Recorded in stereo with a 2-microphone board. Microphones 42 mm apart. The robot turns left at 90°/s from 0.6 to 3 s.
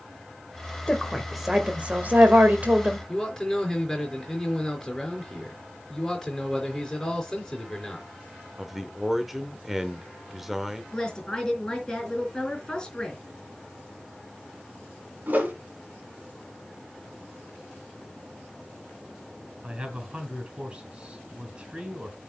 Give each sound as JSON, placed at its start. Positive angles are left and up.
{"t": 0.9, "sound": "a woman speaking", "azimuth_deg": 40, "distance_m": 1.9}
{"t": 3.1, "sound": "a man speaking", "side_deg": 10, "distance_m": 4.5}
{"t": 8.6, "sound": "a man speaking", "side_deg": -5, "distance_m": 0.9}
{"t": 10.9, "sound": "a woman speaking", "side_deg": 15, "distance_m": 4.5}
{"t": 15.3, "sound": "a whoosh", "side_deg": -45, "distance_m": 2.5}
{"t": 19.6, "sound": "a man speaking", "side_deg": -25, "distance_m": 4.0}